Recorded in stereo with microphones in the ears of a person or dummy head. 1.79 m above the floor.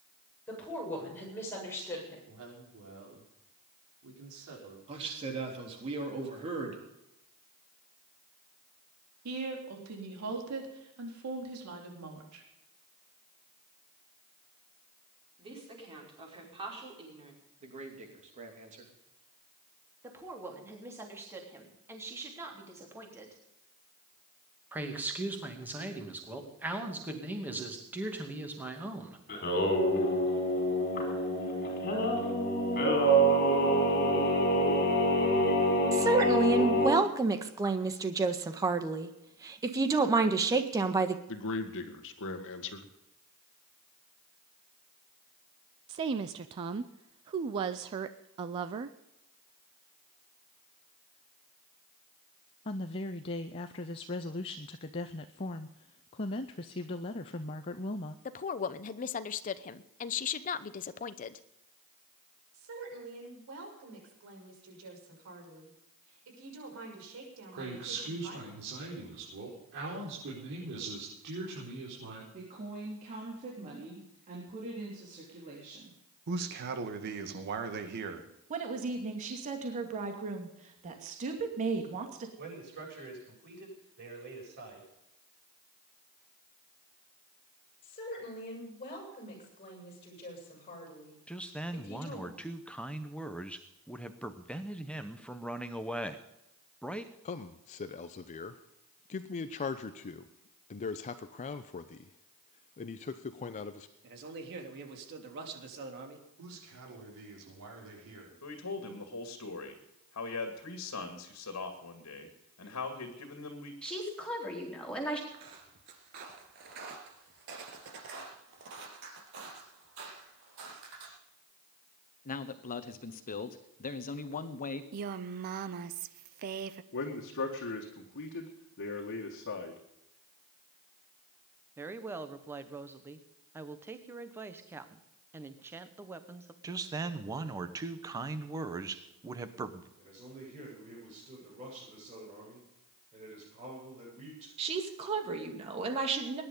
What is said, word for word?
The poor woman had misunderstood him. Well, well, we can settle. Hush, said Athos, we are overheard. Here Ottigny halted and formed his line of march. This account of her partial ignorance, the gravediggers, Graham answered. The poor woman had misunderstood him, and she should not be disappointed. Pray excuse my anxiety, Miss Gwilt. Alan's good name is as dear to me as my own. Hello. Hello. Hello. Certainly, and welcome, exclaimed Mister Joseph heartily. If you don't mind a shakedown by the... The gravediggers, Graham answered. Say, Mister Tom, who was her a lover? On the very day after this resolution took a definite form, Clement received a letter from Margaret Wilmot. The poor woman had misunderstood him, and she should not be disappointed. Certainly, and welcome, exclaimed Mister Joseph heartily. If you don't mind a shakedown... Pray excuse my anxiety, Miss Gwilt. Alan's good name is as dear to me as my... They coined counterfeit money and put it into circulation. Whose cattle are these, and why are they here? When it was evening, she said to her bridegroom, that stupid maid wants to... When the structure is completed, they are laid aside. Certainly, and welcome, exclaimed Mister Joseph heartily. Just then, one or two kind words would have prevented him from running away. Right? Um, said Elzevir, give me a charge or two, and there is half a crown for thee. And he took the coin out of his... It is only here that we have withstood the rush of the Southern Army. Whose cattle are these, and why are they here? So he told him the whole story. How he had three sons who set off one day, and how he had given them weak... She's clever, you know, and I... Now that blood has been spilled, there is only one way... Your mama's favorite... When the structure is completed, they are laid aside. Very well, replied Rosalie. I will take your advice, Captain, and enchant the weapons of... Just then, one or two kind words would have... Per- it is only here that we have withstood the rush of the Southern Army, and it is probable that we... She's clever, you know, and I should never...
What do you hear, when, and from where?
0.5 s a woman speaking: 10° left (ahead or behind), 8 m; by 2.2 s 15° left (ahead or behind), 7.5 m
2.3 s a woman speaking: 75° right (ahead or behind), 5.5 m
4.9 s a man speaking: 30° right (ahead or behind), 3.5 m
9.2 s a woman speaking: 90° right, 4 m
15.4 s a woman speaking: 35° right (ahead or behind), 5 m
17.6 s a man speaking: 35° right (ahead or behind), 3 m
20.0 s a woman speaking: 15° right (ahead or behind), 3 m
24.7 s a man speaking: 15° right (ahead or behind), 2.5 m
29.3 s singing: 50° left (ahead or behind), 5 m
35.9 s a woman speaking: 20° right (ahead or behind), 1.4 m
41.3 s a man speaking: 70° left (ahead or behind), 1.9 m
45.9 s a woman speaking: 25° right (ahead or behind), 0.6 m
52.6 s a woman speaking: 20° left (ahead or behind), 0.5 m
58.2 s a woman speaking: 45° left (ahead or behind), 0.9 m
62.5 s a woman speaking: 80° right, 6 m
67.5 s a man speaking: 65° right (ahead or behind), 5 m
72.3 s a woman speaking: 40° right (ahead or behind), 4 m
76.3 s a man speaking: 55° right (ahead or behind), 2 m
78.5 s a woman speaking: 40° right (ahead or behind), 2.5 m
82.4 s a man speaking: 60° right (ahead or behind), 7.5 m
87.8 s a woman speaking: 35° left (ahead or behind), 7.5 m
91.3 s a man speaking: centre (ahead or behind), 0.8 m
97.2 s a man speaking: 35° left (ahead or behind), 0.8 m
104.0 s a man speaking: 55° right (ahead or behind), 3 m
106.4 s a man speaking: 80° right, 5.5 m
108.4 s a man speaking: 75° left (ahead or behind), 2 m
113.8 s a woman speaking: centre (ahead or behind), 3.5 m
115.3 s footsteps: 20° right (ahead or behind), 1.8 m; by 121.2 s 60° right (ahead or behind), 4.5 m
122.2 s a man speaking: 40° left (ahead or behind), 1.1 m
124.9 s a woman speaking: 50° right (ahead or behind), 0.9 m
126.9 s a man speaking: 55° left (ahead or behind), 1.9 m
131.8 s a woman speaking: 15° right (ahead or behind), 1.3 m
136.6 s a man speaking: 20° right (ahead or behind), 1.2 m
140.0 s a man speaking: 30° right (ahead or behind), 8.5 m
144.6 s a woman speaking: 35° right (ahead or behind), 2.5 m